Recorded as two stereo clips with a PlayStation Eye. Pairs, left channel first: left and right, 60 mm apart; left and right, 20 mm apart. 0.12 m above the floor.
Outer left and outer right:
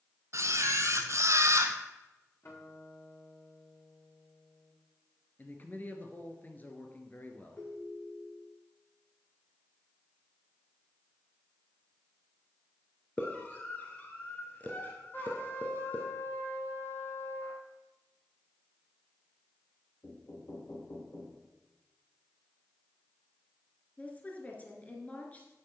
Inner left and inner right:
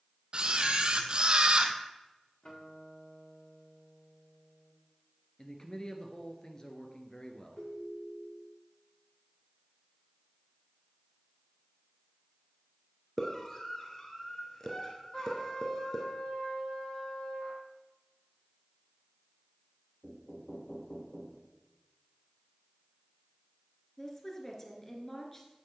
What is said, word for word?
In the committee of the whole, things are working very well. This was written in March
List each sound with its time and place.
0.3 s a camera shutter: 55° right (ahead or behind), 1.0 m
2.4 s a guitar: 55° left (ahead or behind), 5 m
5.4 s a man speaking: 30° left (ahead or behind), 1.7 m
7.6 s a ringtone: 30° left (ahead or behind), 6.5 m
13.2 s a scream: 30° left (ahead or behind), 1.6 m
15.1 s a trumpet: 40° left (ahead or behind), 2.5 m
20.0 s knocking: 75° left (ahead or behind), 3 m
24.0 s a woman speaking: 25° left (ahead or behind), 2 m